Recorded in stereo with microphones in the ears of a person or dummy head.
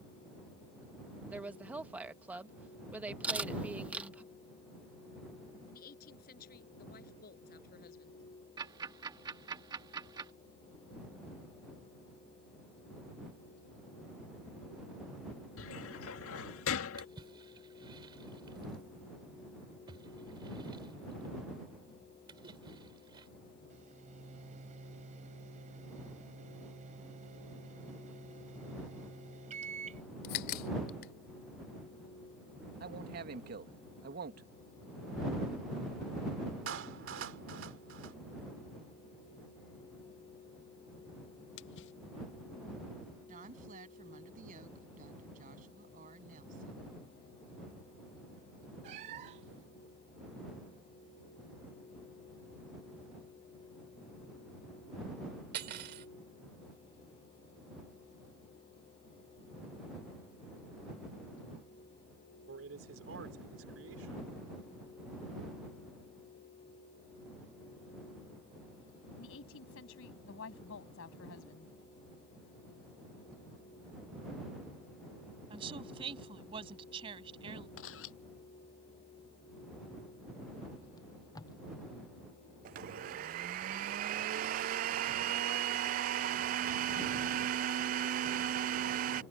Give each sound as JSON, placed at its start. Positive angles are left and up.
{"t": 1.3, "sound": "a woman speaking", "side_deg": -15}
{"t": 3.2, "sound": "cutlery clinking", "side_deg": -15}
{"t": 5.7, "sound": "a woman speaking", "side_deg": 55}
{"t": 8.6, "sound": "ticking", "side_deg": -30}
{"t": 15.6, "sound": "a cupboard door", "side_deg": 85}
{"t": 17.0, "sound": "a splash", "side_deg": -35}
{"t": 23.7, "sound": "a microwave", "side_deg": -50}
{"t": 30.2, "sound": "a crack", "side_deg": 50}
{"t": 32.8, "sound": "a man speaking", "side_deg": -55}
{"t": 36.7, "sound": "a clap", "side_deg": -85}
{"t": 41.6, "sound": "a splash", "side_deg": 70}
{"t": 43.3, "sound": "a woman speaking", "side_deg": -55}
{"t": 48.8, "sound": "a cat meowing", "side_deg": -40}
{"t": 55.5, "sound": "cutlery clinking", "side_deg": -65}
{"t": 62.5, "sound": "a man speaking", "side_deg": -75}
{"t": 69.2, "sound": "a woman speaking", "side_deg": 70}
{"t": 75.5, "sound": "a woman speaking", "side_deg": -35}
{"t": 77.8, "sound": "a camera shutter", "side_deg": 80}
{"t": 81.0, "sound": "tape being pulled", "side_deg": 20}
{"t": 82.7, "sound": "a blender", "side_deg": -50}